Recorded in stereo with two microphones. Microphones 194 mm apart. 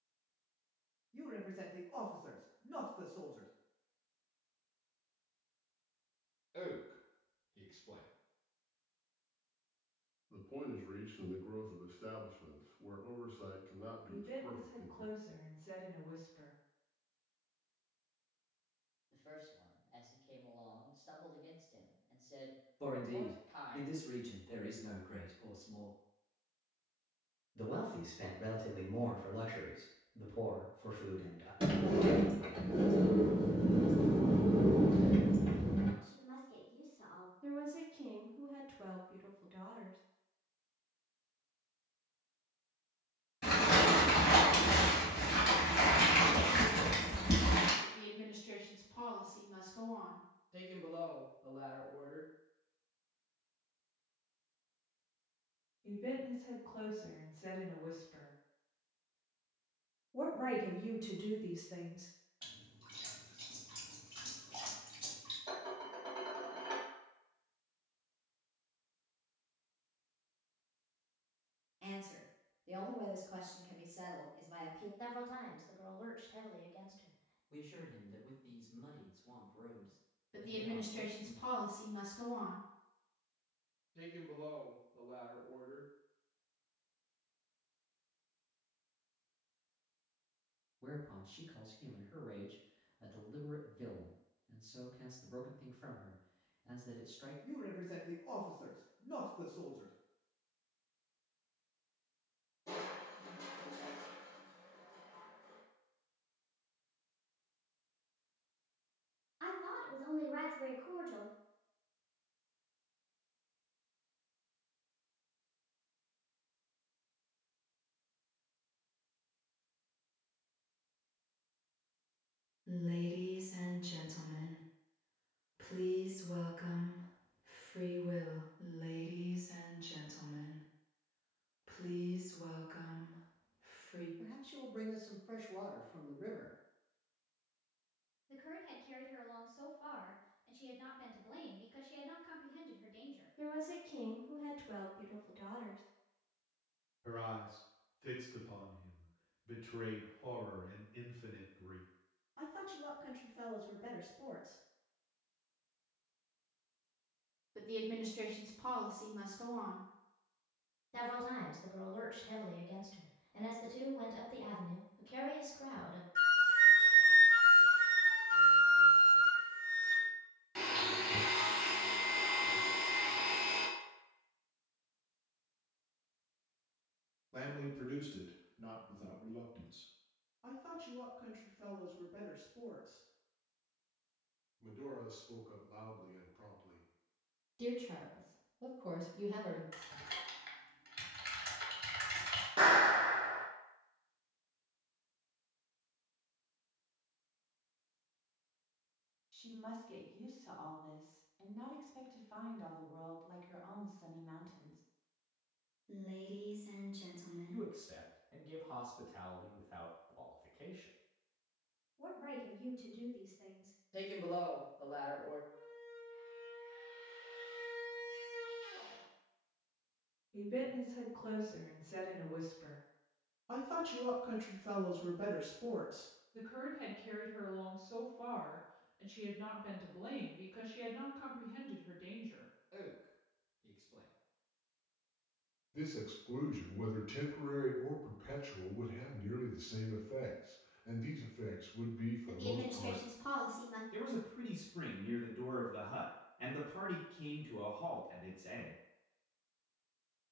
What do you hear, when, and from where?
1.1 s a man speaking: 5° right (ahead or behind), 0.9 m
6.5 s a man speaking: 55° left (ahead or behind), 1.8 m
10.3 s a man speaking: 10° left (ahead or behind), 0.9 m
14.1 s a woman speaking: 50° left (ahead or behind), 1.4 m
19.1 s a man speaking: 35° left (ahead or behind), 1.6 m
22.8 s a man speaking: 35° left (ahead or behind), 1.1 m
27.6 s a man speaking: 55° left (ahead or behind), 1.9 m
31.6 s a sliding door: 25° right (ahead or behind), 0.8 m
36.0 s a woman speaking: 40° left (ahead or behind), 1.4 m
37.4 s a woman speaking: 5° right (ahead or behind), 0.6 m
43.4 s crumpling: 60° left (ahead or behind), 1.5 m
47.8 s a woman speaking: 50° left (ahead or behind), 1.6 m
50.5 s a woman speaking: 15° right (ahead or behind), 1.4 m
55.8 s a woman speaking: 50° left (ahead or behind), 1.6 m
60.1 s a woman speaking: 20° left (ahead or behind), 1.0 m
62.4 s a splash: 25° right (ahead or behind), 1.0 m
65.5 s dishes clattering: 20° right (ahead or behind), 0.8 m
71.8 s a woman speaking: 35° right (ahead or behind), 0.8 m
75.0 s a woman speaking: 45° left (ahead or behind), 1.4 m
77.5 s a man speaking: 50° left (ahead or behind), 1.4 m
80.3 s a woman speaking: 55° left (ahead or behind), 1.7 m
84.0 s a woman speaking: 60° left (ahead or behind), 1.9 m
90.8 s a man speaking: 5° right (ahead or behind), 1.2 m
97.4 s a man speaking: 25° left (ahead or behind), 0.7 m
102.7 s crushing: 15° left (ahead or behind), 1.1 m
109.4 s a woman speaking: 20° right (ahead or behind), 1.3 m
122.7 s a woman speaking: 45° left (ahead or behind), 1.6 m
128.6 s a woman speaking: 35° left (ahead or behind), 1.2 m
134.2 s a man speaking: 5° left (ahead or behind), 1.0 m
138.3 s a woman speaking: 40° left (ahead or behind), 1.6 m
143.4 s a woman speaking: 45° left (ahead or behind), 1.6 m
147.0 s a man speaking: 45° left (ahead or behind), 1.8 m
152.4 s a woman speaking: 40° right (ahead or behind), 1.0 m
157.6 s a woman speaking: 20° right (ahead or behind), 0.7 m
160.9 s a woman speaking: 45° left (ahead or behind), 1.7 m
166.2 s a flute: 45° right (ahead or behind), 0.7 m
170.6 s a blender: centre (ahead or behind), 1.0 m
177.3 s a man speaking: 25° right (ahead or behind), 1.0 m
180.4 s a woman speaking: 10° right (ahead or behind), 1.4 m
184.6 s a man speaking: 25° right (ahead or behind), 1.0 m
187.6 s a woman speaking: 25° right (ahead or behind), 0.9 m
189.7 s typing on a keyboard: 50° right (ahead or behind), 0.5 m
192.6 s a clap: 25° right (ahead or behind), 0.5 m
199.3 s a woman speaking: 5° left (ahead or behind), 0.8 m
205.9 s a woman speaking: 30° right (ahead or behind), 0.7 m
207.5 s a man speaking: 5° right (ahead or behind), 1.4 m
212.0 s a woman speaking: 30° left (ahead or behind), 1.1 m
213.9 s a woman speaking: 20° left (ahead or behind), 0.9 m
215.5 s a squeak: 65° left (ahead or behind), 1.4 m
220.3 s a woman speaking: 60° left (ahead or behind), 1.9 m
223.5 s a woman speaking: 30° right (ahead or behind), 0.9 m
226.3 s a woman speaking: 25° left (ahead or behind), 1.6 m
232.7 s a man speaking: 15° right (ahead or behind), 0.9 m
235.7 s a man speaking: 50° left (ahead or behind), 1.1 m
242.3 s a woman speaking: 10° left (ahead or behind), 0.7 m
243.9 s a man speaking: 40° left (ahead or behind), 1.8 m